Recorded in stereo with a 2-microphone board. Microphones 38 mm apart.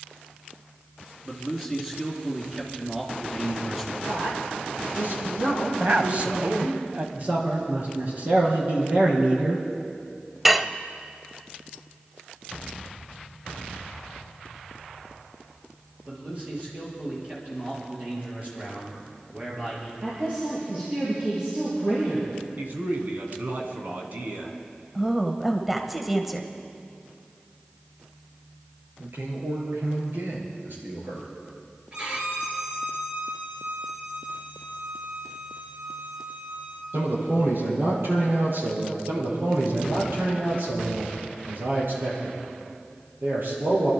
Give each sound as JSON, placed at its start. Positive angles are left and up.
{"t": 1.2, "sound": "a man speaking", "side_deg": -15, "distance_m": 3.5}
{"t": 4.1, "sound": "a woman speaking", "side_deg": -70, "distance_m": 6.0}
{"t": 5.8, "sound": "a man speaking", "side_deg": -40, "distance_m": 1.3}
{"t": 7.2, "sound": "a man speaking", "side_deg": -50, "distance_m": 3.5}
{"t": 10.4, "sound": "dishes clattering", "side_deg": -5, "distance_m": 0.6}
{"t": 16.0, "sound": "a man speaking", "side_deg": -40, "distance_m": 6.0}
{"t": 20.0, "sound": "a woman speaking", "side_deg": -35, "distance_m": 5.0}
{"t": 22.6, "sound": "a man speaking", "side_deg": -55, "distance_m": 2.5}
{"t": 24.9, "sound": "a woman speaking", "side_deg": -5, "distance_m": 1.0}
{"t": 29.0, "sound": "a man speaking", "side_deg": -70, "distance_m": 5.5}
{"t": 31.9, "sound": "a violin", "side_deg": -30, "distance_m": 2.5}
{"t": 36.9, "sound": "a man speaking", "side_deg": -75, "distance_m": 8.0}
{"t": 39.1, "sound": "a man speaking", "side_deg": -70, "distance_m": 6.5}